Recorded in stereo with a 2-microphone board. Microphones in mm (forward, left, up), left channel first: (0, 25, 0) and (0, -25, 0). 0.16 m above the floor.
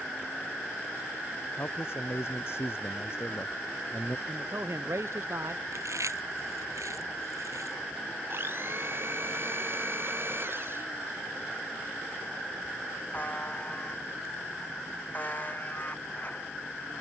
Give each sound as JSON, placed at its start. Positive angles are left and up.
{"t": 1.6, "sound": "a man speaking", "side_deg": 55}
{"t": 4.3, "sound": "a man speaking", "side_deg": -65}
{"t": 5.7, "sound": "chewing", "side_deg": -75}
{"t": 8.3, "sound": "a blender", "side_deg": -50}
{"t": 13.1, "sound": "a buzzer", "side_deg": 35}